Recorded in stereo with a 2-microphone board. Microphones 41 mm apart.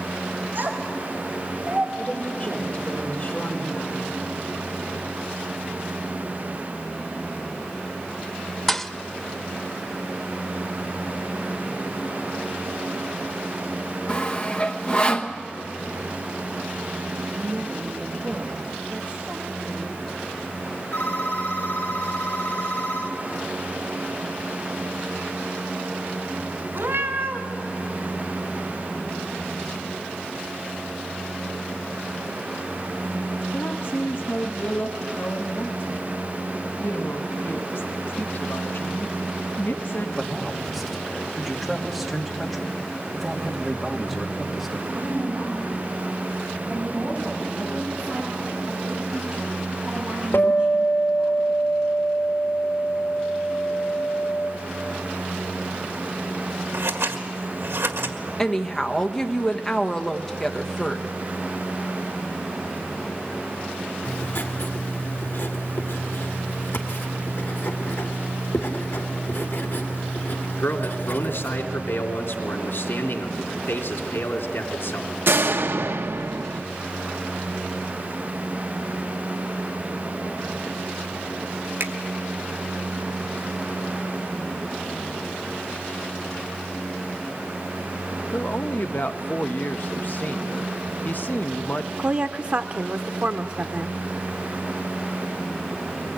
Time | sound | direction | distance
0.6 | a child speaking | 50° right (ahead or behind) | 4.5 m
2.0 | a woman speaking | 45° left (ahead or behind) | 4.5 m
8.7 | a thud | 10° left (ahead or behind) | 0.7 m
14.1 | sawing | 25° left (ahead or behind) | 1.0 m
17.3 | a woman speaking | 40° right (ahead or behind) | 1.9 m
20.9 | a phone ringing | 70° left (ahead or behind) | 3 m
26.7 | a cat meowing | 65° right (ahead or behind) | 2.5 m
33.5 | a woman speaking | 65° left (ahead or behind) | 1.9 m
40.2 | a man speaking | centre (ahead or behind) | 2.5 m
44.9 | a woman speaking | 20° right (ahead or behind) | 9 m
50.3 | a guitar | 85° left | 3.5 m
56.7 | scissors | 80° right | 1.7 m
58.4 | a woman speaking | 15° left (ahead or behind) | 1.2 m
64.0 | writing | 75° left (ahead or behind) | 2 m
70.6 | a man speaking | 75° left (ahead or behind) | 3 m
75.3 | a door slam | 65° right (ahead or behind) | 0.7 m
81.8 | a finger snap | 75° right (ahead or behind) | 1.6 m
88.3 | a woman speaking | 50° left (ahead or behind) | 0.7 m
92.0 | a woman speaking | 50° right (ahead or behind) | 0.5 m